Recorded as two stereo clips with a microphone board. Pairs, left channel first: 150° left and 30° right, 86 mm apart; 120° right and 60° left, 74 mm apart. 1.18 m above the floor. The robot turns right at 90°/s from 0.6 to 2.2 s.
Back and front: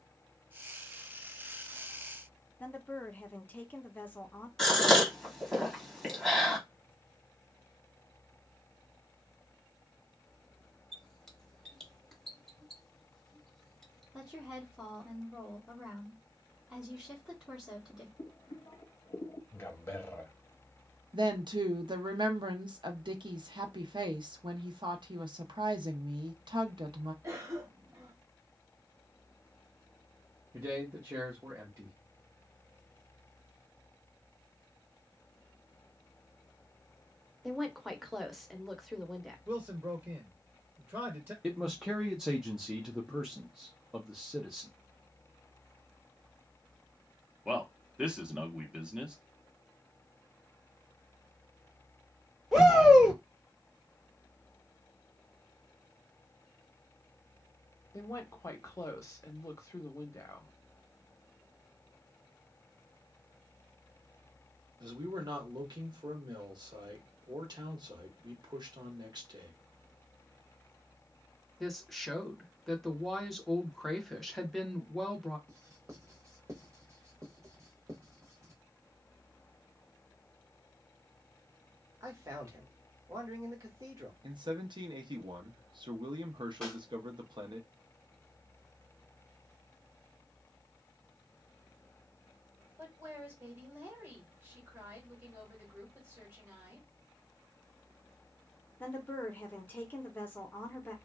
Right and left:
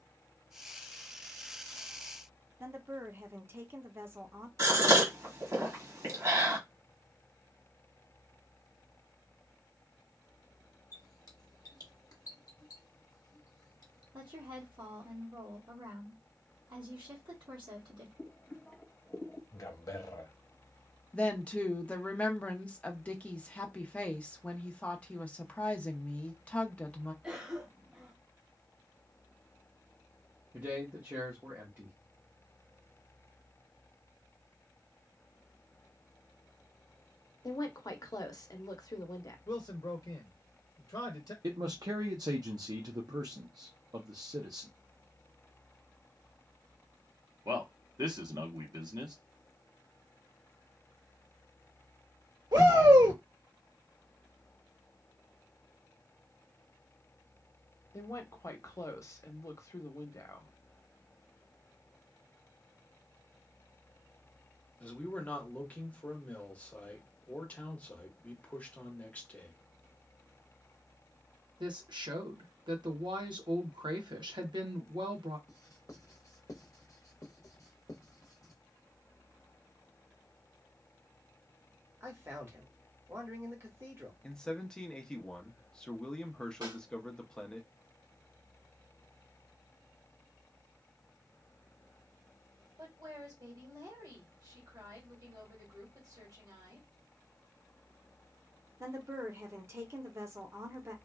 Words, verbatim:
Then the bird, having taken the vessel off Let your head fall and roll around as you shift the torso to different... Gamberra. Then, too, the remembrance of Dickie's happy face when he thought he was surprising me tugged at my... Today the chairs were empty. They went quite close and looked through the window. Wilson broke in. He tried to tell... It must carry its agency to the persons of the citizen. Well, this is an ugly business. Woo! They went quite close and looked through the window. As we were not looking for a mill site or town site, we pushed on next day. This showed that the wise old crayfish had been well brought. I found him, wandering in the cathedral. In seventeen eighty-one, Sir William Herschel discovered the planet. But where is baby Larry? She cried, looking over the group with searching eyes. Then the bird, having taken the vessel on her back...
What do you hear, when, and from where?
2.6 s a woman speaking: 90° left, 0.6 m
4.6 s a gasp: 65° left, 1.3 m
10.9 s a squeak: 125° right, 0.8 m
14.1 s a woman speaking: 50° left, 1.5 m
18.2 s boiling: 155° left, 0.7 m
19.5 s a man speaking: 155° right, 0.9 m
21.1 s a woman speaking: 50° right, 0.6 m
27.2 s a cough: 10° right, 0.7 m
30.5 s a man speaking: 10° left, 0.9 m
37.4 s a woman speaking: 120° right, 0.7 m
39.5 s a man speaking: 90° right, 0.7 m
41.4 s a man speaking: 55° left, 0.5 m
47.5 s a man speaking: 50° left, 0.9 m
52.5 s a shout: 60° left, 1.7 m
57.9 s a woman speaking: 160° right, 0.7 m
64.8 s a man speaking: 55° right, 1.0 m
71.6 s a woman speaking: 60° left, 0.9 m
75.5 s writing: 80° right, 0.8 m
82.0 s a man speaking: 15° left, 1.2 m
84.2 s a man speaking: 45° right, 0.7 m
86.6 s a snare drum: 70° left, 1.4 m
92.8 s a woman speaking: 30° left, 1.9 m
98.8 s a woman speaking: 90° left, 0.8 m